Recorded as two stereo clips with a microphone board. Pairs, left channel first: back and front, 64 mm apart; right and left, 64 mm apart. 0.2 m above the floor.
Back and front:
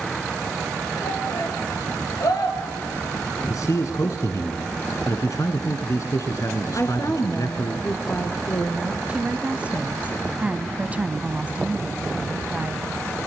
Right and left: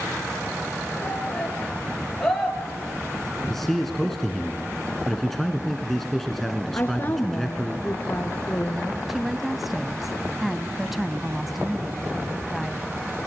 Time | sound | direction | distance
1.0 | a shout | 150° right | 4.5 m
3.5 | a man speaking | 175° right | 1.9 m
6.7 | a woman speaking | 145° right | 2.5 m
9.1 | a woman speaking | 5° left | 1.2 m